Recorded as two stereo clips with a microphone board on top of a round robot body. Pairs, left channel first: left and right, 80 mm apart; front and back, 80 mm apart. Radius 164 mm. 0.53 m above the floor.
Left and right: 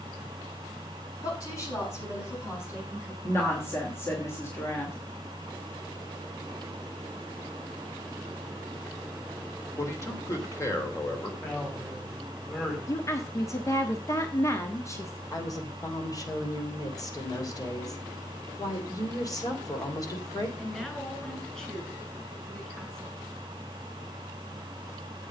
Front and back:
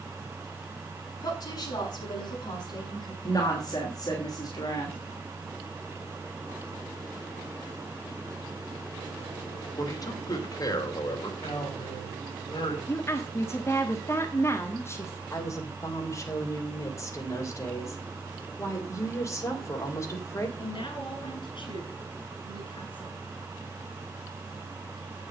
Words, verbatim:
Put two shallots with a little parsley and cook. Nonsense, said Missus Durant. But he took good care, however. Oh, you asked me to bear with that man? She said. I was a bombshell in your midst in those days. Why, you yourself were almost afraid. And now all the truth will be cut off.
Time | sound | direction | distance
1.2 | a woman speaking | 40° left | 5.5 m
3.2 | a woman speaking | 35° left | 3 m
9.8 | a man speaking | 40° left | 3 m
11.4 | a man speaking | 30° left | 5 m
12.9 | a woman speaking | 50° left | 1.5 m
15.3 | a woman speaking | 50° left | 3.5 m
20.6 | a woman speaking | 10° left | 5 m